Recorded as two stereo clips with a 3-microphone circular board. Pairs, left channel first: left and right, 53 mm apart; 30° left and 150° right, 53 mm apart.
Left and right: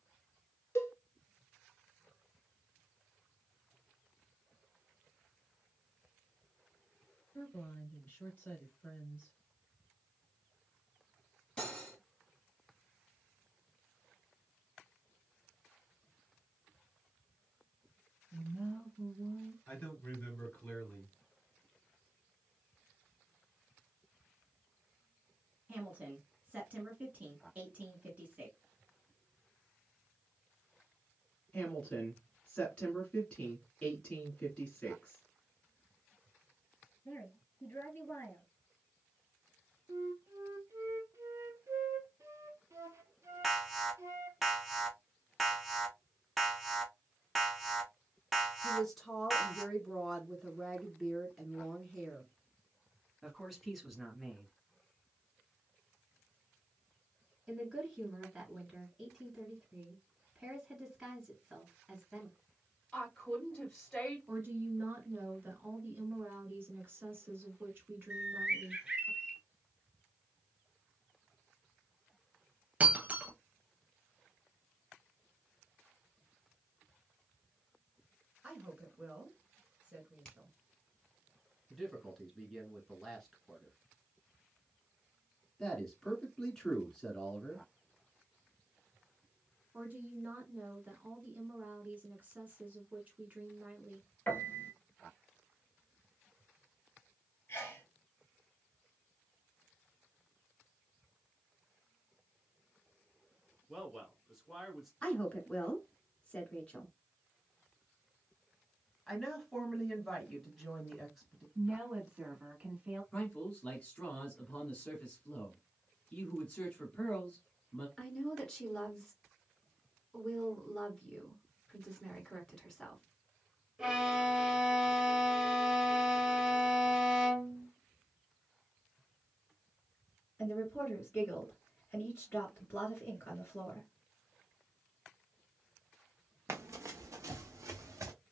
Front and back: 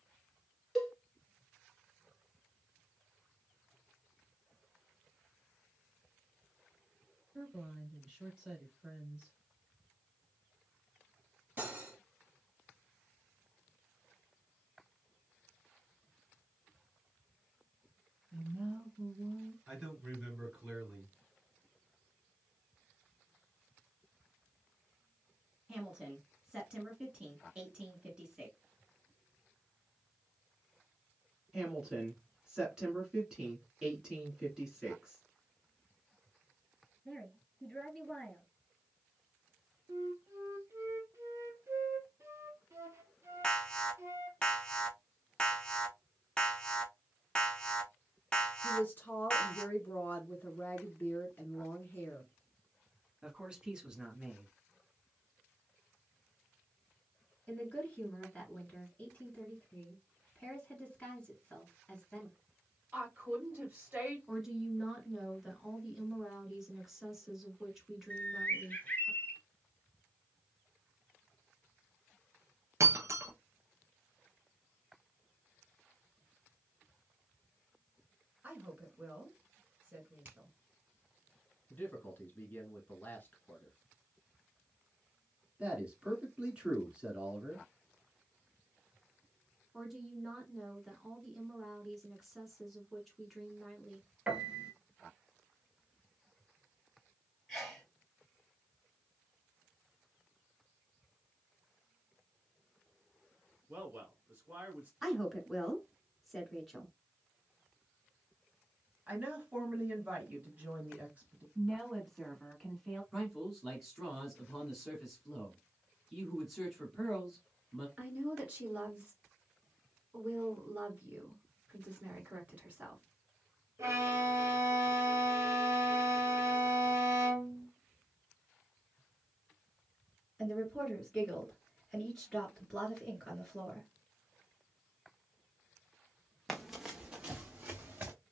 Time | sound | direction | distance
0.8 | a cowbell | 115° left | 1.1 m
7.3 | a woman speaking | 135° left | 2 m
11.6 | cutlery clinking | 160° left | 2 m
18.3 | a woman speaking | 145° right | 1.7 m
19.7 | a man speaking | 135° left | 2.5 m
25.7 | a woman speaking | 100° right | 1.1 m
31.5 | a woman speaking | 140° left | 1.3 m
37.0 | a woman speaking | 110° left | 2.5 m
39.9 | a flute | 115° right | 0.6 m
43.4 | an alarm | straight ahead | 0.7 m
48.6 | a woman speaking | 5° right | 1.6 m
53.2 | a man speaking | straight behind | 1.0 m
57.5 | a woman speaking | 10° right | 1.7 m
62.9 | a woman speaking | 150° left | 2 m
64.3 | a woman speaking | 70° right | 1.5 m
68.1 | a bird | 25° right | 1.8 m
72.8 | breaking glass | 150° right | 1.1 m
78.4 | a woman speaking | 135° right | 1.4 m
80.2 | a finger snap | 155° left | 2 m
81.7 | a man speaking | 10° left | 1.2 m
85.6 | a man speaking | 165° left | 1.4 m
89.7 | a woman speaking | 60° right | 1.5 m
94.3 | a piano | 145° left | 0.9 m
97.5 | a sneeze | 120° left | 1.7 m
103.7 | a man speaking | 175° right | 1.3 m
105.0 | a woman speaking | 120° left | 1.2 m
109.1 | a woman speaking | 175° left | 1.9 m
111.5 | a woman speaking | 50° right | 1.2 m
113.1 | a man speaking | 120° left | 1.1 m
118.0 | a woman speaking | 160° left | 1.5 m
123.8 | a violin | 170° right | 1.0 m
130.4 | a woman speaking | 110° left | 2 m
136.5 | running footsteps | 55° right | 0.6 m